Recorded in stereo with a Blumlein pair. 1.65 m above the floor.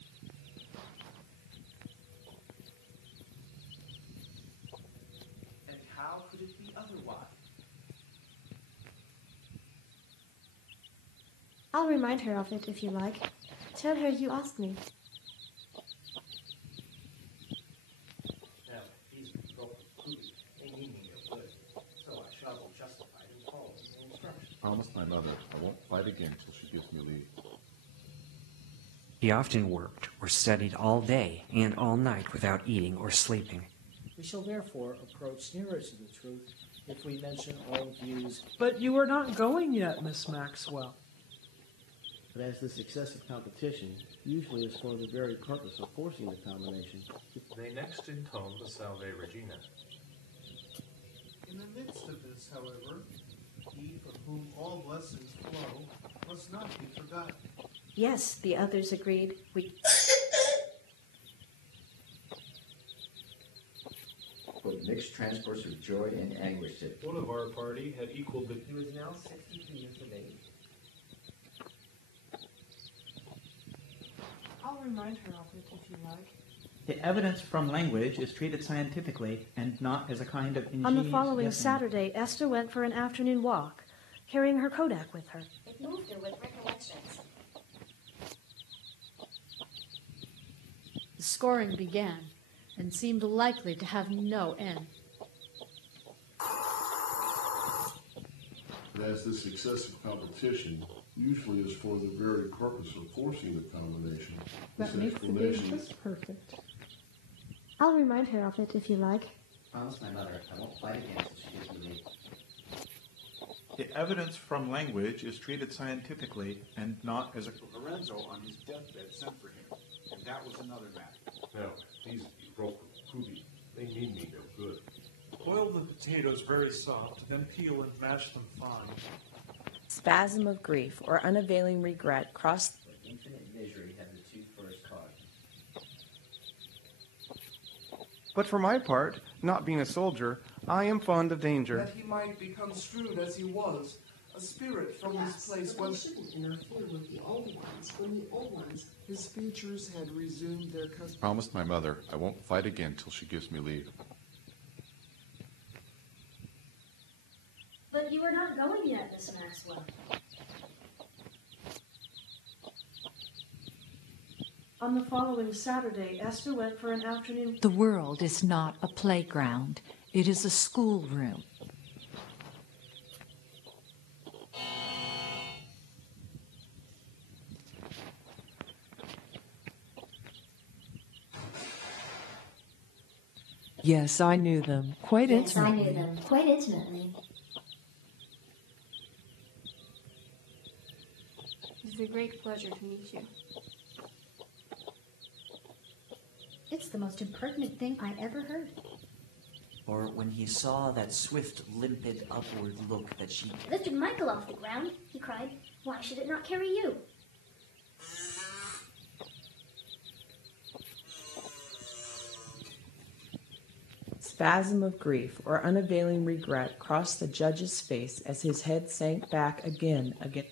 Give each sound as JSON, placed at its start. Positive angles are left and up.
{"t": 5.7, "sound": "a man speaking", "azimuth_deg": 65, "distance_m": 3.5}
{"t": 11.7, "sound": "a woman speaking", "azimuth_deg": 20, "distance_m": 1.9}
{"t": 18.7, "sound": "a man speaking", "azimuth_deg": 60, "distance_m": 5.0}
{"t": 24.6, "sound": "a man speaking", "azimuth_deg": -65, "distance_m": 0.6}
{"t": 29.2, "sound": "a man speaking", "azimuth_deg": -45, "distance_m": 0.8}
{"t": 34.2, "sound": "a man speaking", "azimuth_deg": -5, "distance_m": 2.5}
{"t": 38.6, "sound": "a woman speaking", "azimuth_deg": 15, "distance_m": 1.4}
{"t": 42.4, "sound": "a man speaking", "azimuth_deg": 45, "distance_m": 1.3}
{"t": 47.5, "sound": "a man speaking", "azimuth_deg": -5, "distance_m": 4.0}
{"t": 51.5, "sound": "a man speaking", "azimuth_deg": 40, "distance_m": 7.0}
{"t": 58.0, "sound": "a woman speaking", "azimuth_deg": 55, "distance_m": 1.3}
{"t": 59.8, "sound": "a baby crying", "azimuth_deg": 25, "distance_m": 9.0}
{"t": 64.6, "sound": "a man speaking", "azimuth_deg": 55, "distance_m": 3.5}
{"t": 67.0, "sound": "a man speaking", "azimuth_deg": 5, "distance_m": 6.0}
{"t": 68.7, "sound": "a man speaking", "azimuth_deg": 35, "distance_m": 6.5}
{"t": 74.6, "sound": "a woman speaking", "azimuth_deg": 35, "distance_m": 9.0}
{"t": 76.9, "sound": "a man speaking", "azimuth_deg": 15, "distance_m": 1.6}
{"t": 80.8, "sound": "a woman speaking", "azimuth_deg": 25, "distance_m": 1.1}
{"t": 85.7, "sound": "a woman speaking", "azimuth_deg": 20, "distance_m": 8.5}
{"t": 91.2, "sound": "a woman speaking", "azimuth_deg": -35, "distance_m": 1.1}
{"t": 96.4, "sound": "a hiss", "azimuth_deg": 50, "distance_m": 1.7}
{"t": 98.9, "sound": "a man speaking", "azimuth_deg": 60, "distance_m": 3.0}
{"t": 104.8, "sound": "a woman speaking", "azimuth_deg": 15, "distance_m": 1.5}
{"t": 107.8, "sound": "a woman speaking", "azimuth_deg": 55, "distance_m": 0.7}
{"t": 109.7, "sound": "a man speaking", "azimuth_deg": 55, "distance_m": 3.0}
{"t": 113.8, "sound": "a man speaking", "azimuth_deg": 15, "distance_m": 2.0}
{"t": 117.6, "sound": "a man speaking", "azimuth_deg": 20, "distance_m": 5.5}
{"t": 121.5, "sound": "a man speaking", "azimuth_deg": 35, "distance_m": 6.0}
{"t": 125.5, "sound": "a man speaking", "azimuth_deg": -70, "distance_m": 1.4}
{"t": 129.9, "sound": "a woman speaking", "azimuth_deg": 50, "distance_m": 0.5}
{"t": 132.8, "sound": "a man speaking", "azimuth_deg": 50, "distance_m": 7.5}
{"t": 138.4, "sound": "a man speaking", "azimuth_deg": -15, "distance_m": 0.9}
{"t": 141.7, "sound": "a woman speaking", "azimuth_deg": 50, "distance_m": 3.5}
{"t": 145.0, "sound": "a woman speaking", "azimuth_deg": 65, "distance_m": 5.5}
{"t": 149.1, "sound": "a woman speaking", "azimuth_deg": 15, "distance_m": 3.0}
{"t": 151.2, "sound": "a man speaking", "azimuth_deg": -40, "distance_m": 0.8}
{"t": 157.9, "sound": "a woman speaking", "azimuth_deg": 70, "distance_m": 3.5}
{"t": 164.8, "sound": "a woman speaking", "azimuth_deg": 10, "distance_m": 5.0}
{"t": 167.6, "sound": "a woman speaking", "azimuth_deg": 30, "distance_m": 0.7}
{"t": 174.5, "sound": "a buzzer", "azimuth_deg": 40, "distance_m": 6.5}
{"t": 181.3, "sound": "an explosion", "azimuth_deg": 65, "distance_m": 5.5}
{"t": 183.8, "sound": "a woman speaking", "azimuth_deg": 20, "distance_m": 0.6}
{"t": 185.3, "sound": "a woman speaking", "azimuth_deg": 60, "distance_m": 4.0}
{"t": 191.8, "sound": "a woman speaking", "azimuth_deg": -50, "distance_m": 1.2}
{"t": 196.7, "sound": "a woman speaking", "azimuth_deg": 10, "distance_m": 3.0}
{"t": 199.9, "sound": "a man speaking", "azimuth_deg": -60, "distance_m": 1.3}
{"t": 203.7, "sound": "a woman speaking", "azimuth_deg": 15, "distance_m": 4.0}
{"t": 208.0, "sound": "a squeak", "azimuth_deg": 35, "distance_m": 5.0}
{"t": 214.2, "sound": "a woman speaking", "azimuth_deg": 20, "distance_m": 0.9}